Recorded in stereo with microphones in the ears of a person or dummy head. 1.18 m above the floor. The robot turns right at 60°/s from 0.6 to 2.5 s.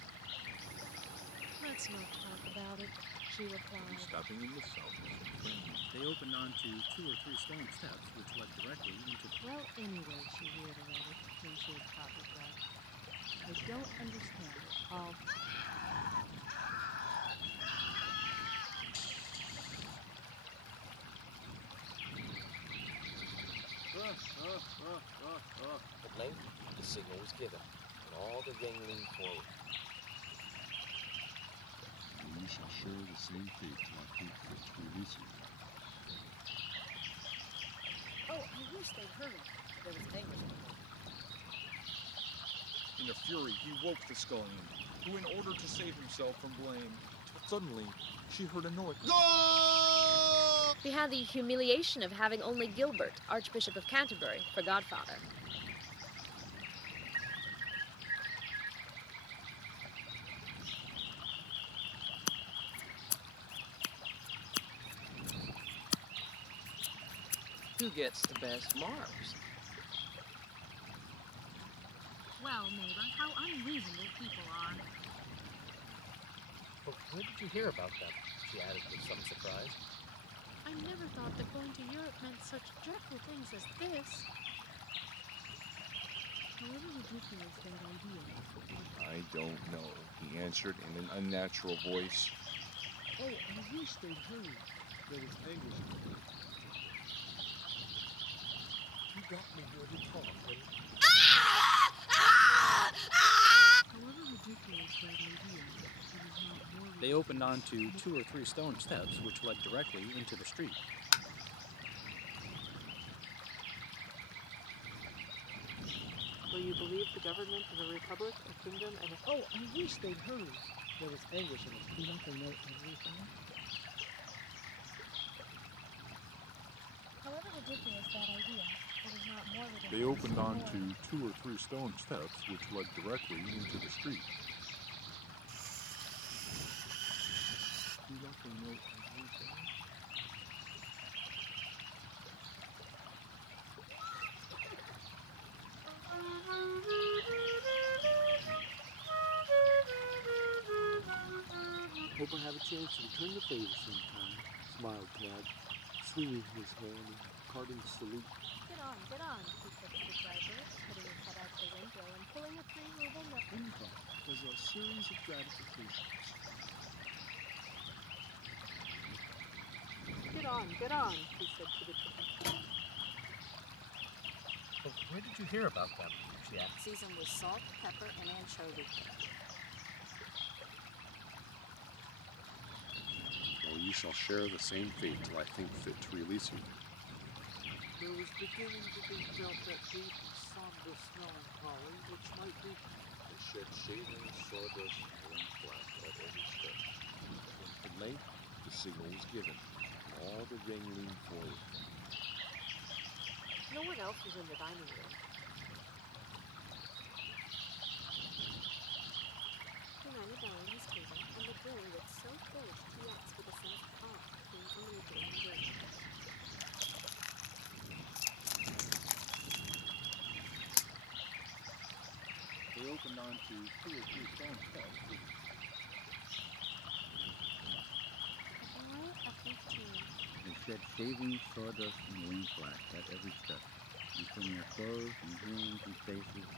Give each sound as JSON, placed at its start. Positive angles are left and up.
{"t": 1.6, "sound": "a woman speaking", "azimuth_deg": -80}
{"t": 3.8, "sound": "a man speaking", "side_deg": -35}
{"t": 5.9, "sound": "a man speaking", "side_deg": 55}
{"t": 9.4, "sound": "a woman speaking", "side_deg": -5}
{"t": 15.3, "sound": "a scream", "side_deg": 65}
{"t": 18.9, "sound": "frying", "side_deg": 55}
{"t": 23.9, "sound": "laughter", "side_deg": 80}
{"t": 26.0, "sound": "a man speaking", "side_deg": 35}
{"t": 32.2, "sound": "a man speaking", "side_deg": 40}
{"t": 38.3, "sound": "a man speaking", "side_deg": 15}
{"t": 43.0, "sound": "a man speaking", "side_deg": -55}
{"t": 47.5, "sound": "a man speaking", "side_deg": 25}
{"t": 49.0, "sound": "a shout", "side_deg": -55}
{"t": 50.8, "sound": "a woman speaking", "side_deg": 0}
{"t": 57.1, "sound": "an alarm", "side_deg": -20}
{"t": 62.3, "sound": "scissors", "side_deg": 80}
{"t": 67.8, "sound": "a woman speaking", "side_deg": 0}
{"t": 72.4, "sound": "a woman speaking", "side_deg": 5}
{"t": 76.9, "sound": "a man speaking", "side_deg": 45}
{"t": 80.7, "sound": "a woman speaking", "side_deg": 65}
{"t": 86.6, "sound": "a woman speaking", "side_deg": 35}
{"t": 89.0, "sound": "a man speaking", "side_deg": -15}
{"t": 93.2, "sound": "a man speaking", "side_deg": 55}
{"t": 99.1, "sound": "a man speaking", "side_deg": 45}
{"t": 101.0, "sound": "a scream", "side_deg": 0}
{"t": 103.9, "sound": "a woman speaking", "side_deg": 70}
{"t": 107.0, "sound": "a man speaking", "side_deg": 45}
{"t": 111.1, "sound": "tapping", "side_deg": 35}
{"t": 116.5, "sound": "a woman speaking", "side_deg": 10}
{"t": 119.3, "sound": "a man speaking", "side_deg": 45}
{"t": 122.0, "sound": "a man speaking", "side_deg": 50}
{"t": 127.2, "sound": "a woman speaking", "side_deg": -15}
{"t": 129.9, "sound": "a man speaking", "side_deg": -15}
{"t": 135.5, "sound": "cutlery clinking", "side_deg": -50}
{"t": 138.1, "sound": "a man speaking", "side_deg": 15}
{"t": 143.9, "sound": "laughter", "side_deg": 70}
{"t": 145.9, "sound": "a flute", "side_deg": -80}
{"t": 152.2, "sound": "a man speaking", "side_deg": -15}
{"t": 158.7, "sound": "a woman speaking", "side_deg": -5}
{"t": 163.5, "sound": "a man speaking", "side_deg": 35}
{"t": 170.3, "sound": "a woman speaking", "side_deg": 15}
{"t": 172.2, "sound": "a microwave", "side_deg": 65}
{"t": 174.8, "sound": "a man speaking", "side_deg": 65}
{"t": 176.8, "sound": "a woman speaking", "side_deg": 65}
{"t": 183.6, "sound": "a man speaking", "side_deg": 55}
{"t": 188.0, "sound": "a man speaking", "side_deg": 65}
{"t": 193.3, "sound": "a man speaking", "side_deg": 25}
{"t": 197.8, "sound": "a man speaking", "side_deg": 30}
{"t": 203.7, "sound": "a woman speaking", "side_deg": -10}
{"t": 210.0, "sound": "a woman speaking", "side_deg": 80}
{"t": 216.6, "sound": "crushing", "side_deg": 75}
{"t": 222.8, "sound": "a man speaking", "side_deg": 10}
{"t": 228.6, "sound": "a woman speaking", "side_deg": 80}
{"t": 230.4, "sound": "a man speaking", "side_deg": 15}